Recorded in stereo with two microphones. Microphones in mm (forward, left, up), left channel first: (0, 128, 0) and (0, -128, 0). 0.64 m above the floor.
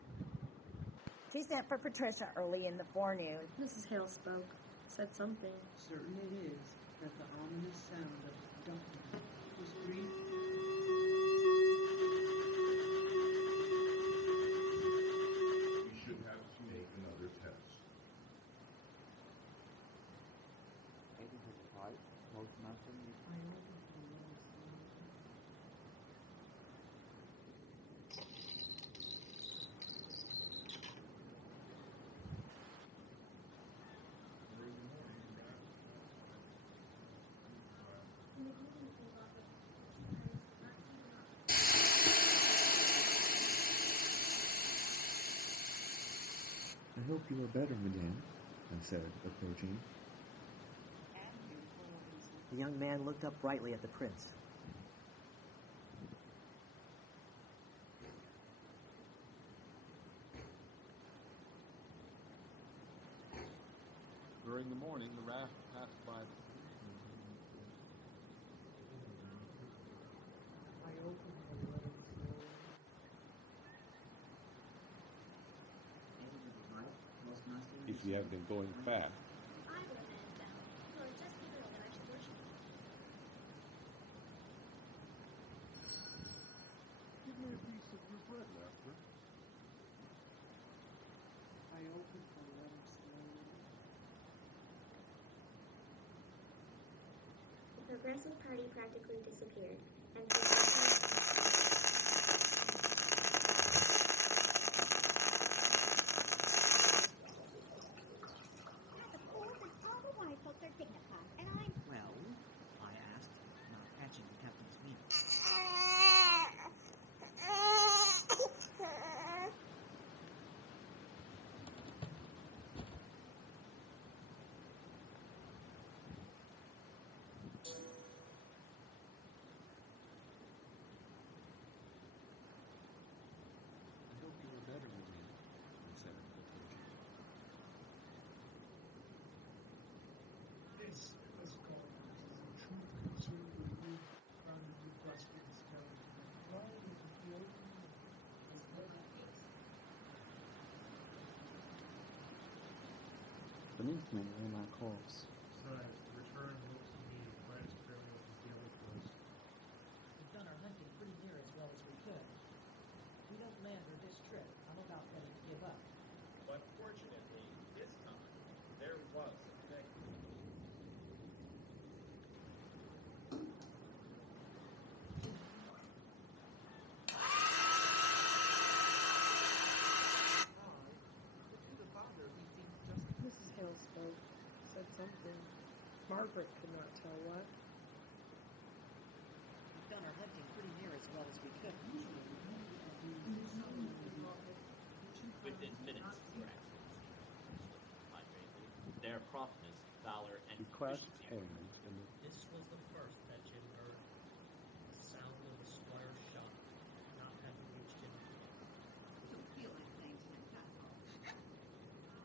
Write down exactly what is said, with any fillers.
She sent for Patricia early in the forenoon. Missus Hale spoke, said something. Certain it is that the ominous sound of dumping was breathed. We should have to make another test. Taking his pipe, postmaster. I hope you are better, madame, I said, approaching. The young man looked up brightly at the prince. During the morning, the raft passed by the... I opened the letter slowly. If you have been going fast. I will man down. You are just the girl that I should worship. Give me a piece of your bread, Laughter. I opened the letter slowly. The Progressive Party practically disappeared, and well, I asked, not catching the captain's meaning. I hope you were better with me, I said, approaching. This was called the truth concerned with you found the request for discovery. Why did you feel as well as the movement in my cause? Besides, the return looks to me as quite as perilous as the other coast. We've done our hunting pretty near as well as we could. If we don't land her this trip, I'm about ready to give up. But fortunately, this time, there was a thing. Missus Hale spoke, said something. Margaret could not tell what. We've done our hunting pretty near as well as we could. Within minutes, Your Excellency, their promptness, valor, and efficiency. This was the first that Jim heard. The sound of the squire's shot, not having reached him. You don't feel like things like that, though.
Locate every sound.
1.3 s a woman speaking: 10° left (ahead or behind), 0.7 m
3.6 s a woman speaking: 55° right (ahead or behind), 1.1 m
5.8 s a woman speaking: 40° left (ahead or behind), 1.3 m
9.1 s an alarm: 55° left (ahead or behind), 1.1 m
15.8 s a man speaking: 65° left (ahead or behind), 4.5 m
21.2 s a man speaking: 5° left (ahead or behind), 1.1 m
23.2 s a woman speaking: 75° left (ahead or behind), 5 m
28.1 s cutlery clinking: 30° left (ahead or behind), 1.1 m
34.5 s a man speaking: 45° right (ahead or behind), 6.5 m
38.4 s a woman speaking: 55° right (ahead or behind), 4 m
41.5 s a hiss: 35° left (ahead or behind), 0.7 m
47.0 s a man speaking: 35° right (ahead or behind), 0.6 m
51.1 s a woman speaking: 30° right (ahead or behind), 2 m
52.5 s a man speaking: 10° right (ahead or behind), 0.8 m
58.0 s knocking: 35° left (ahead or behind), 1.1 m
64.4 s a man speaking: 20° right (ahead or behind), 1.0 m
66.5 s a man speaking: 85° right, 6.5 m
70.8 s a woman speaking: 45° left (ahead or behind), 2 m
76.2 s a man speaking: 60° right (ahead or behind), 7.5 m
77.9 s a man speaking: 25° right (ahead or behind), 0.7 m
79.5 s a woman speaking: 55° right (ahead or behind), 3 m
85.7 s a doorbell: 55° right (ahead or behind), 3 m
87.2 s a man speaking: 15° left (ahead or behind), 0.9 m
91.7 s a woman speaking: 40° left (ahead or behind), 1.2 m
97.8 s a woman speaking: 45° right (ahead or behind), 2 m
100.3 s frying: 10° left (ahead or behind), 0.6 m
107.2 s dripping: 85° right, 7 m
109.0 s a woman speaking: 30° left (ahead or behind), 0.9 m
111.8 s a man speaking: 55° right (ahead or behind), 1.1 m
115.1 s a baby crying: 10° right (ahead or behind), 0.7 m
121.2 s a cupboard door: 20° left (ahead or behind), 0.8 m
127.6 s a chime: 20° right (ahead or behind), 3 m
134.1 s a man speaking: 40° left (ahead or behind), 0.9 m
140.8 s a man speaking: 75° right (ahead or behind), 3 m
146.2 s a woman speaking: 35° left (ahead or behind), 2.5 m
148.3 s a man speaking: 80° right, 5 m
153.8 s a man speaking: 15° left (ahead or behind), 0.9 m
155.5 s a man speaking: 65° left (ahead or behind), 6 m
160.2 s a man speaking: 60° left (ahead or behind), 2.5 m
166.4 s a man speaking: 55° left (ahead or behind), 3 m
170.0 s footsteps: 15° left (ahead or behind), 0.8 m; by 173.2 s 45° right (ahead or behind), 3 m
173.3 s a splash: 85° left, 3 m
177.1 s a hair dryer: 65° left (ahead or behind), 0.6 m
180.6 s a woman speaking: 70° right (ahead or behind), 2 m
183.2 s a woman speaking: 30° left (ahead or behind), 0.8 m
189.7 s a man speaking: 30° left (ahead or behind), 1.0 m
191.8 s a man speaking: 60° left (ahead or behind), 6 m
193.2 s a woman speaking: 65° left (ahead or behind), 4 m
195.4 s a man speaking: centre (ahead or behind), 2.5 m
200.6 s a man speaking: 5° left (ahead or behind), 0.8 m
202.2 s a man speaking: 50° right (ahead or behind), 3 m
209.2 s a woman speaking: 75° left (ahead or behind), 6.5 m
211.1 s a zipper: 40° left (ahead or behind), 2.5 m